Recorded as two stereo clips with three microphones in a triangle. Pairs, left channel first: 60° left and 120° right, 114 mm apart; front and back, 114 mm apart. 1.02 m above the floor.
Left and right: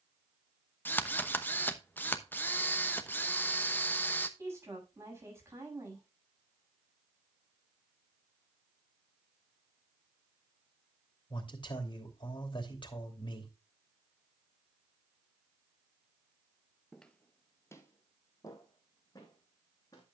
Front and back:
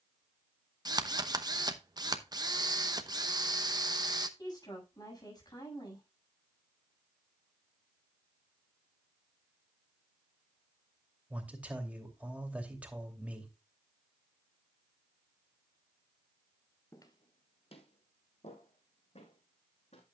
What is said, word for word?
He stroked my face kindly. Want to tell you all that he told me.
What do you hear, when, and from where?
0.8 s a drill: 130° left, 1.0 m
4.4 s a woman speaking: 55° right, 7.5 m
11.3 s a man speaking: 100° left, 2.5 m
16.9 s footsteps: 25° right, 1.1 m; by 20.0 s 5° left, 5 m